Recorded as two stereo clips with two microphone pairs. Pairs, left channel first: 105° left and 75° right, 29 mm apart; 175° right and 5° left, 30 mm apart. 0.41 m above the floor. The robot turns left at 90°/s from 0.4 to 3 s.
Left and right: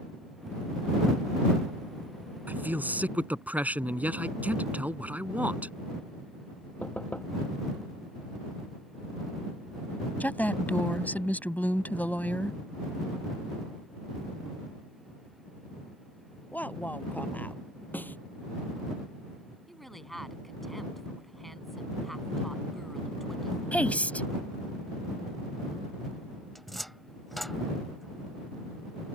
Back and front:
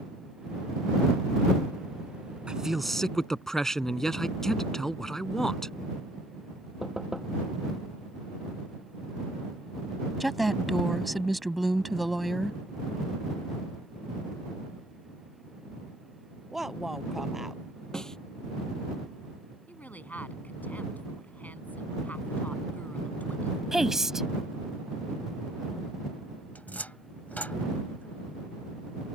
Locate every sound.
2.5 s a man speaking: 55° right; by 5.7 s 105° right
6.8 s knocking: 75° left
10.2 s a woman speaking: 90° left
16.5 s a woman speaking: 80° left
17.9 s a snare drum: 110° left
19.7 s a woman speaking: 170° right
23.7 s a woman speaking: 75° left
26.6 s a cupboard door: 170° right